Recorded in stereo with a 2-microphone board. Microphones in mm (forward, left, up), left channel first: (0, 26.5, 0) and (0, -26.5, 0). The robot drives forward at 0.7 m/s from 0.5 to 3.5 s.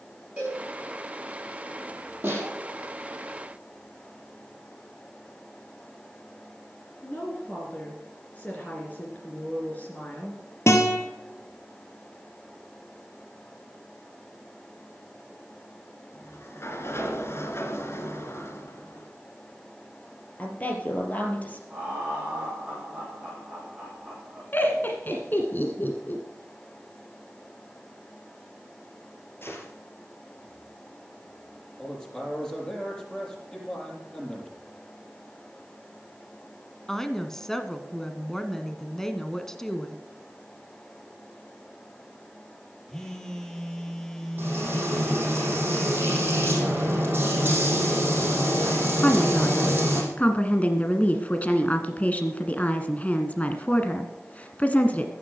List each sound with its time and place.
0.4 s a cowbell: 20° right (ahead or behind), 10 m
2.2 s a snare drum: 35° right (ahead or behind), 6 m
7.0 s a woman speaking: 30° left (ahead or behind), 2.5 m
10.7 s a guitar: 55° left (ahead or behind), 3 m
16.1 s a sliding door: 55° left (ahead or behind), 1.9 m
20.4 s a woman speaking: 30° left (ahead or behind), 3.5 m
21.7 s laughter: 15° right (ahead or behind), 7 m
24.5 s laughter: 40° left (ahead or behind), 1.3 m
29.4 s a gunshot: 45° left (ahead or behind), 3 m
31.8 s a man speaking: 15° left (ahead or behind), 5.5 m
36.9 s a woman speaking: 10° left (ahead or behind), 1.3 m
42.9 s a phone buzzing: 10° left (ahead or behind), 2 m
44.4 s frying: 40° right (ahead or behind), 4 m
49.0 s a woman speaking: 30° left (ahead or behind), 1.4 m